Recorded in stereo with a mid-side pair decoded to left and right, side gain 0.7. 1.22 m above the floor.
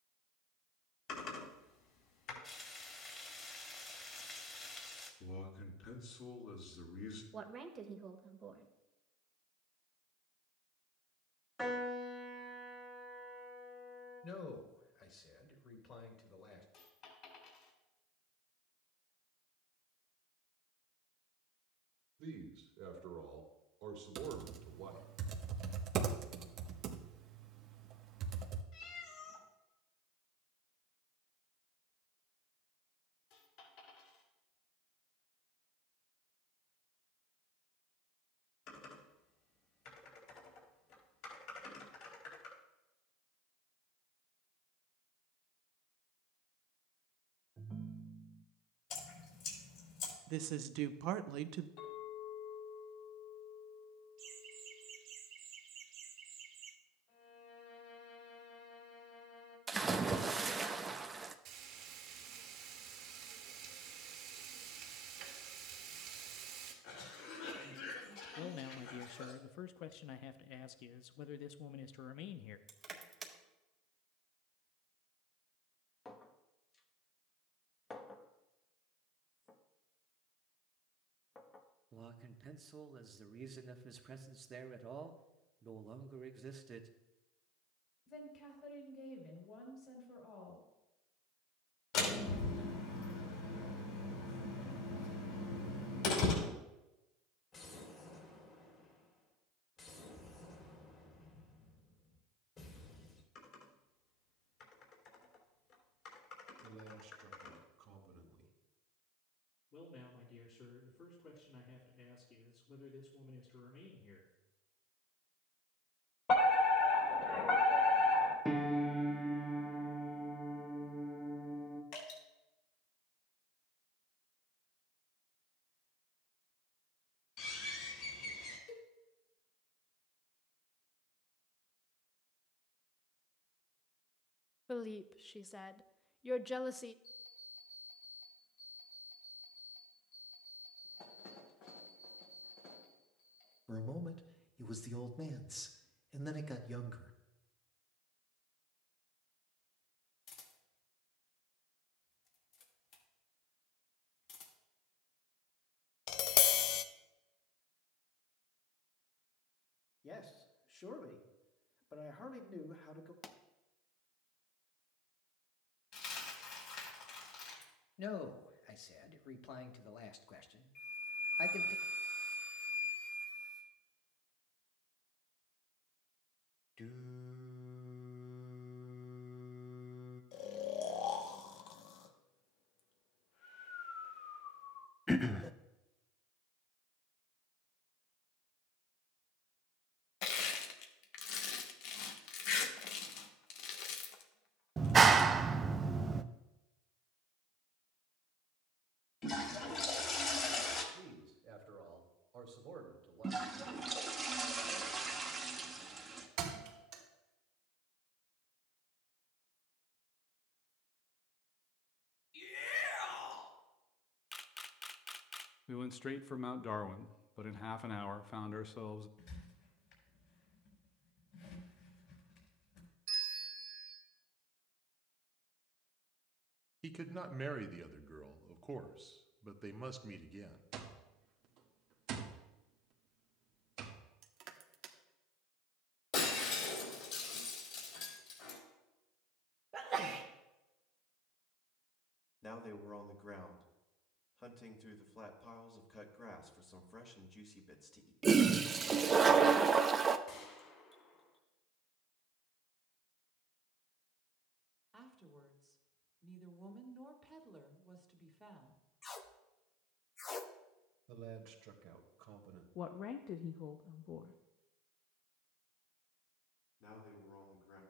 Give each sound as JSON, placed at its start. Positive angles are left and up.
{"t": 1.1, "sound": "typing on a keyboard", "azimuth_deg": 60, "distance_m": 4.0}
{"t": 2.4, "sound": "frying", "azimuth_deg": 25, "distance_m": 2.5}
{"t": 5.2, "sound": "a man speaking", "azimuth_deg": 55, "distance_m": 3.0}
{"t": 7.3, "sound": "a woman speaking", "azimuth_deg": -30, "distance_m": 1.5}
{"t": 11.6, "sound": "a piano", "azimuth_deg": 5, "distance_m": 1.9}
{"t": 14.2, "sound": "a man speaking", "azimuth_deg": 40, "distance_m": 3.0}
{"t": 16.7, "sound": "a dropped coin", "azimuth_deg": 50, "distance_m": 4.0}
{"t": 22.2, "sound": "a man speaking", "azimuth_deg": -65, "distance_m": 2.5}
{"t": 24.1, "sound": "typing on a keyboard", "azimuth_deg": -50, "distance_m": 1.0}
{"t": 28.7, "sound": "a cat meowing", "azimuth_deg": 60, "distance_m": 1.9}
{"t": 33.3, "sound": "a dropped coin", "azimuth_deg": 70, "distance_m": 5.0}
{"t": 38.7, "sound": "typing on a keyboard", "azimuth_deg": 65, "distance_m": 4.5}
{"t": 47.6, "sound": "a ringtone", "azimuth_deg": -25, "distance_m": 0.7}
{"t": 48.9, "sound": "dripping", "azimuth_deg": 60, "distance_m": 4.0}
{"t": 50.3, "sound": "a woman speaking", "azimuth_deg": -60, "distance_m": 0.6}
{"t": 51.8, "sound": "a clink", "azimuth_deg": 70, "distance_m": 5.5}
{"t": 54.2, "sound": "laughter", "azimuth_deg": -60, "distance_m": 1.4}
{"t": 57.1, "sound": "a violin", "azimuth_deg": 65, "distance_m": 4.0}
{"t": 59.7, "sound": "a splash", "azimuth_deg": -20, "distance_m": 0.8}
{"t": 61.5, "sound": "frying", "azimuth_deg": -65, "distance_m": 3.0}
{"t": 66.8, "sound": "a cough", "azimuth_deg": 65, "distance_m": 4.0}
{"t": 68.4, "sound": "a man speaking", "azimuth_deg": 65, "distance_m": 0.6}
{"t": 72.7, "sound": "crushing", "azimuth_deg": -20, "distance_m": 1.7}
{"t": 76.0, "sound": "a clink", "azimuth_deg": 25, "distance_m": 1.0}
{"t": 81.9, "sound": "a man speaking", "azimuth_deg": -30, "distance_m": 1.1}
{"t": 88.1, "sound": "a woman speaking", "azimuth_deg": 45, "distance_m": 3.0}
{"t": 91.9, "sound": "a door slam", "azimuth_deg": 65, "distance_m": 5.0}
{"t": 97.5, "sound": "an explosion", "azimuth_deg": 35, "distance_m": 2.5}
{"t": 103.3, "sound": "typing on a keyboard", "azimuth_deg": 55, "distance_m": 3.5}
{"t": 106.6, "sound": "a man speaking", "azimuth_deg": -55, "distance_m": 2.5}
{"t": 109.7, "sound": "a man speaking", "azimuth_deg": 50, "distance_m": 3.0}
{"t": 116.3, "sound": "a fire alarm", "azimuth_deg": 55, "distance_m": 4.0}
{"t": 118.5, "sound": "a piano", "azimuth_deg": 5, "distance_m": 1.1}
{"t": 121.9, "sound": "dripping", "azimuth_deg": 70, "distance_m": 3.5}
{"t": 127.4, "sound": "a bird", "azimuth_deg": 55, "distance_m": 4.5}
{"t": 128.7, "sound": "a cowbell", "azimuth_deg": 65, "distance_m": 2.0}
{"t": 134.7, "sound": "a woman speaking", "azimuth_deg": 15, "distance_m": 0.5}
{"t": 137.0, "sound": "an alarm clock", "azimuth_deg": 70, "distance_m": 3.0}
{"t": 143.7, "sound": "a man speaking", "azimuth_deg": 10, "distance_m": 1.3}
{"t": 150.3, "sound": "a camera shutter", "azimuth_deg": 55, "distance_m": 1.9}
{"t": 156.1, "sound": "tapping", "azimuth_deg": 65, "distance_m": 0.5}
{"t": 160.0, "sound": "a man speaking", "azimuth_deg": 35, "distance_m": 1.7}
{"t": 163.2, "sound": "a pop", "azimuth_deg": 30, "distance_m": 0.7}
{"t": 165.9, "sound": "a dropped coin", "azimuth_deg": 60, "distance_m": 2.5}
{"t": 168.0, "sound": "a man speaking", "azimuth_deg": 65, "distance_m": 1.1}
{"t": 170.8, "sound": "a flute", "azimuth_deg": 45, "distance_m": 3.0}
{"t": 176.8, "sound": "singing", "azimuth_deg": 40, "distance_m": 1.2}
{"t": 180.3, "sound": "snoring", "azimuth_deg": 65, "distance_m": 0.9}
{"t": 185.1, "sound": "throat clearing", "azimuth_deg": 15, "distance_m": 0.5}
{"t": 190.2, "sound": "crushing", "azimuth_deg": 70, "distance_m": 1.2}
{"t": 194.8, "sound": "a clap", "azimuth_deg": -25, "distance_m": 0.6}
{"t": 199.2, "sound": "a toilet flushing", "azimuth_deg": 35, "distance_m": 2.5}
{"t": 200.9, "sound": "a man speaking", "azimuth_deg": -45, "distance_m": 2.0}
{"t": 203.2, "sound": "a toilet flushing", "azimuth_deg": -20, "distance_m": 1.6}
{"t": 206.4, "sound": "a thud", "azimuth_deg": -70, "distance_m": 2.5}
{"t": 212.3, "sound": "a shout", "azimuth_deg": 55, "distance_m": 4.5}
{"t": 214.3, "sound": "a camera shutter", "azimuth_deg": 15, "distance_m": 0.5}
{"t": 215.7, "sound": "a man speaking", "azimuth_deg": 30, "distance_m": 0.6}
{"t": 219.2, "sound": "a squeak", "azimuth_deg": 60, "distance_m": 4.5}
{"t": 223.1, "sound": "a bell", "azimuth_deg": -70, "distance_m": 2.5}
{"t": 226.8, "sound": "a man speaking", "azimuth_deg": -15, "distance_m": 1.0}
{"t": 230.7, "sound": "an alarm clock", "azimuth_deg": -60, "distance_m": 1.5}
{"t": 234.2, "sound": "crushing", "azimuth_deg": -60, "distance_m": 0.9}
{"t": 236.1, "sound": "breaking glass", "azimuth_deg": 55, "distance_m": 4.0}
{"t": 239.7, "sound": "a sneeze", "azimuth_deg": -35, "distance_m": 1.4}
{"t": 242.4, "sound": "a man speaking", "azimuth_deg": 25, "distance_m": 1.9}
{"t": 248.2, "sound": "a toilet flushing", "azimuth_deg": -25, "distance_m": 0.7}
{"t": 250.3, "sound": "a gunshot", "azimuth_deg": 40, "distance_m": 3.0}
{"t": 254.9, "sound": "a woman speaking", "azimuth_deg": -10, "distance_m": 1.9}
{"t": 259.0, "sound": "tape being pulled", "azimuth_deg": 30, "distance_m": 0.9}
{"t": 261.1, "sound": "a man speaking", "azimuth_deg": -70, "distance_m": 1.7}
{"t": 262.8, "sound": "a woman speaking", "azimuth_deg": 50, "distance_m": 0.6}
{"t": 266.8, "sound": "a man speaking", "azimuth_deg": 65, "distance_m": 4.0}